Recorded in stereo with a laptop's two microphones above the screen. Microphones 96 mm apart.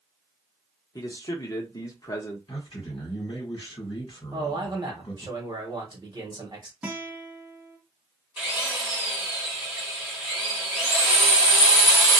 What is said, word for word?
He distributed these presents. After dinner, you may wish to read for... Oh, I have a map but... showing where I want to begin some ex...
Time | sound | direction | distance
0.9 | a man speaking | 35° left (ahead or behind) | 1.0 m
2.5 | a man speaking | 55° left (ahead or behind) | 1.4 m
4.3 | a man speaking | 50° right (ahead or behind) | 1.1 m
6.8 | a guitar | 15° right (ahead or behind) | 1.6 m
8.4 | a drill | 15° right (ahead or behind) | 1.4 m